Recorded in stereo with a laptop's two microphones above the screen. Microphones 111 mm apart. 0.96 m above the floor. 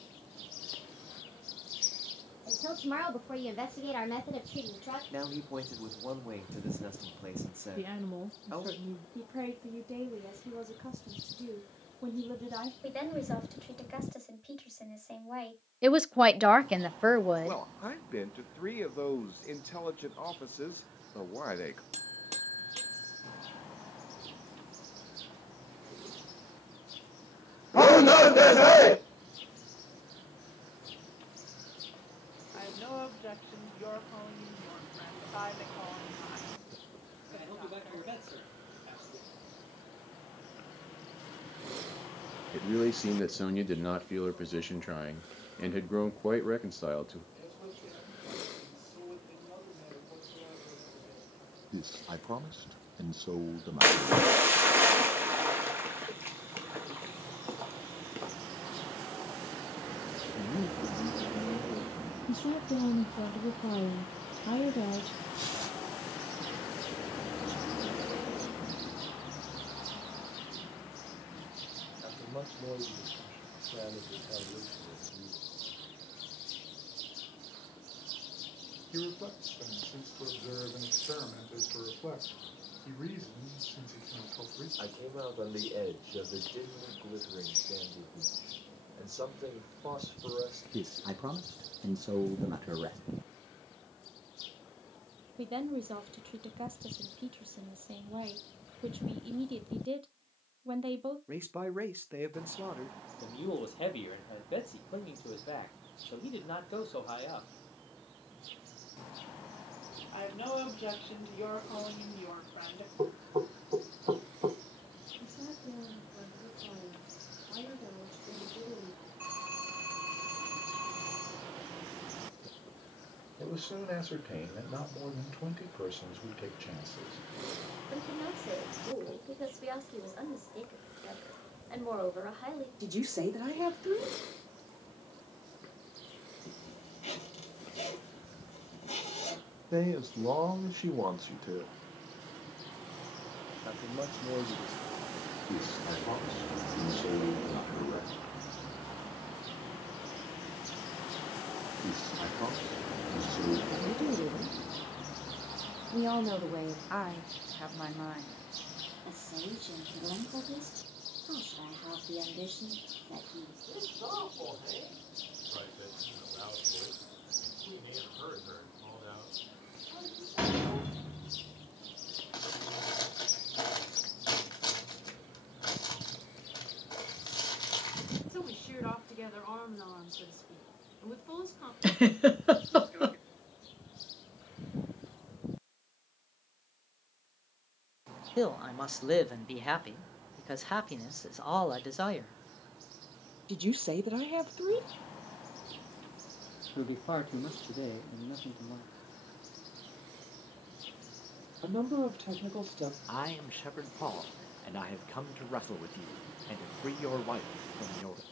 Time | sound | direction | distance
2.5 | a woman speaking | 30° right (ahead or behind) | 2 m
5.1 | a man speaking | 20° right (ahead or behind) | 2 m
7.8 | a woman speaking | 20° right (ahead or behind) | 0.6 m
9.2 | a woman speaking | 25° right (ahead or behind) | 1.6 m
12.8 | a woman speaking | centre (ahead or behind) | 5 m
15.8 | a woman speaking | 10° right (ahead or behind) | 0.5 m
17.4 | a man speaking | 15° left (ahead or behind) | 0.9 m
21.9 | a buzzer | 80° right | 0.8 m
27.7 | a shout | 30° left (ahead or behind) | 0.7 m
32.5 | a woman speaking | 20° left (ahead or behind) | 2.5 m
37.3 | a man speaking | 75° right (ahead or behind) | 1.6 m
42.5 | a man speaking | centre (ahead or behind) | 0.9 m
47.3 | a man speaking | centre (ahead or behind) | 3.5 m
51.7 | a man speaking | 40° right (ahead or behind) | 0.7 m
53.8 | a splash | 20° right (ahead or behind) | 1.0 m
60.4 | a man speaking | 20° left (ahead or behind) | 0.6 m
62.3 | a woman speaking | 50° left (ahead or behind) | 0.9 m
65.3 | tearing paper | 40° right (ahead or behind) | 5 m
72.0 | a man speaking | 15° right (ahead or behind) | 3.5 m
78.9 | a man speaking | 10° left (ahead or behind) | 2.5 m
84.8 | a man speaking | 35° right (ahead or behind) | 3 m
90.7 | a man speaking | 35° right (ahead or behind) | 0.7 m
95.4 | a woman speaking | 55° right (ahead or behind) | 1.0 m
101.3 | a man speaking | 20° right (ahead or behind) | 1.1 m
103.2 | a man speaking | 60° left (ahead or behind) | 1.5 m
110.1 | a woman speaking | 65° left (ahead or behind) | 3 m
113.0 | knocking | 65° right (ahead or behind) | 0.8 m
115.2 | a woman speaking | centre (ahead or behind) | 2.5 m
119.2 | a phone ringing | 20° right (ahead or behind) | 3.5 m
123.4 | a man speaking | centre (ahead or behind) | 4 m
127.9 | a woman speaking | 10° right (ahead or behind) | 2.5 m
132.8 | a woman speaking | 30° right (ahead or behind) | 1.7 m
136.4 | a zipper | 80° left | 2.5 m
139.7 | a man speaking | 35° right (ahead or behind) | 0.9 m
143.7 | a man speaking | 35° right (ahead or behind) | 1.2 m
145.5 | a man speaking | 55° left (ahead or behind) | 3.5 m
151.8 | a man speaking | 40° right (ahead or behind) | 1.6 m
153.7 | a woman speaking | 35° right (ahead or behind) | 1.4 m
156.9 | a woman speaking | centre (ahead or behind) | 0.8 m
159.1 | a woman speaking | 55° right (ahead or behind) | 1.5 m
163.7 | a man speaking | 45° right (ahead or behind) | 4.5 m
170.4 | a door slam | 15° right (ahead or behind) | 1.6 m
172.3 | crumpling | 35° left (ahead or behind) | 2.5 m
178.3 | a woman speaking | 10° left (ahead or behind) | 4 m
181.8 | a giggle | 10° right (ahead or behind) | 1.3 m
188.4 | a man speaking | 5° left (ahead or behind) | 1.2 m
193.5 | a woman speaking | 55° right (ahead or behind) | 0.9 m
196.8 | a man speaking | 50° left (ahead or behind) | 1.6 m
201.6 | a woman speaking | 60° right (ahead or behind) | 1.8 m
203.1 | a man speaking | 15° left (ahead or behind) | 0.7 m